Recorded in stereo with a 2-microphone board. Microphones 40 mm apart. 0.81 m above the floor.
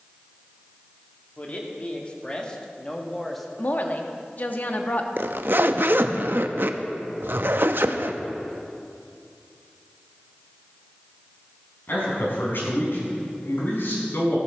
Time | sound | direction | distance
1.4 | a man speaking | 35° left (ahead or behind) | 2 m
3.6 | a woman speaking | 45° left (ahead or behind) | 1.2 m
5.2 | a zipper | 60° right (ahead or behind) | 0.6 m
11.9 | a man speaking | 65° left (ahead or behind) | 6 m